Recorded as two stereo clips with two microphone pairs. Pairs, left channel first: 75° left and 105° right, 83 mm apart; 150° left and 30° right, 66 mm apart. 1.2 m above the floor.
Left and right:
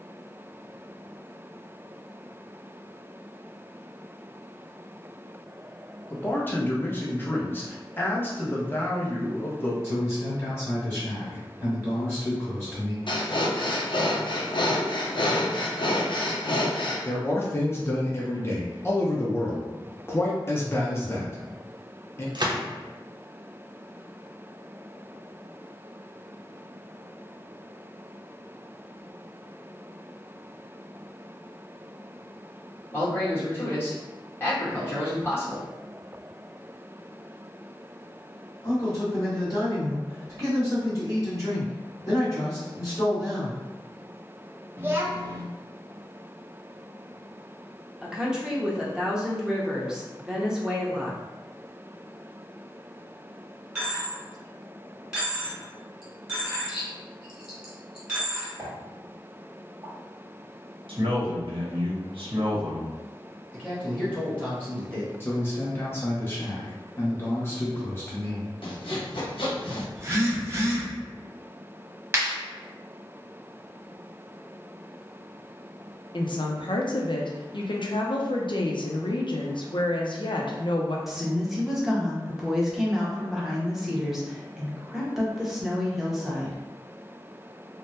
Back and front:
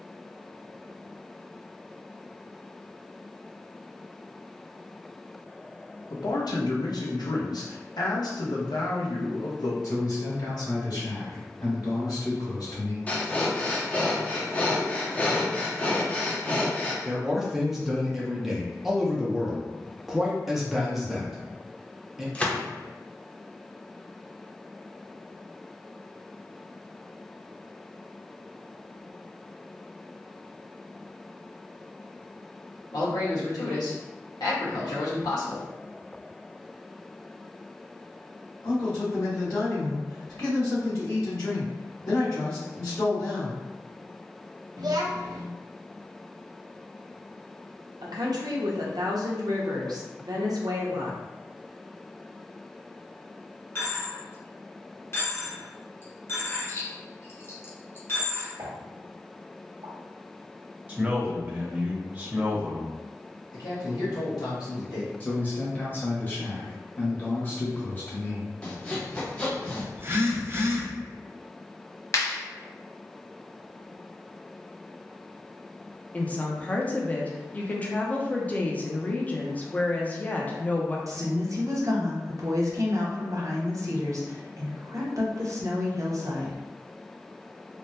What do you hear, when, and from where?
6.1 s a man speaking: 145° left, 0.7 m
9.8 s a man speaking: 140° left, 2.0 m
13.1 s breathing: 85° left, 0.6 m
17.1 s a man speaking: 50° left, 0.5 m
22.4 s a gunshot: 130° right, 0.7 m
32.9 s a man speaking: 140° left, 1.4 m
38.6 s a man speaking: 130° left, 1.8 m
44.8 s a child speaking: 35° right, 0.8 m
48.0 s a woman speaking: 20° right, 0.8 m
53.8 s a dropped coin: straight behind, 1.3 m
58.6 s a pop: 45° right, 0.8 m
60.9 s a man speaking: 90° right, 1.2 m
63.5 s a man speaking: 155° left, 1.3 m
65.2 s a man speaking: 115° left, 0.6 m
68.6 s sawing: 85° left, 1.1 m
70.0 s a phone buzzing: 55° right, 0.7 m
72.1 s a clap: 165° right, 0.9 m
76.1 s a woman speaking: 90° left, 0.5 m
81.1 s a woman speaking: 15° right, 0.8 m